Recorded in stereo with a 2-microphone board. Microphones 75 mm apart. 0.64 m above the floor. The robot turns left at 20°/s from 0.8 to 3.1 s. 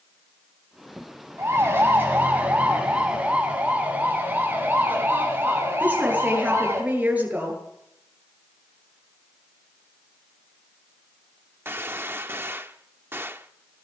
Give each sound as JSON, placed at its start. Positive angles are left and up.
{"t": 1.4, "sound": "a siren", "side_deg": -35, "distance_m": 4.5}
{"t": 5.8, "sound": "a woman speaking", "side_deg": -20, "distance_m": 9.5}
{"t": 11.7, "sound": "a gunshot", "side_deg": -30, "distance_m": 0.9}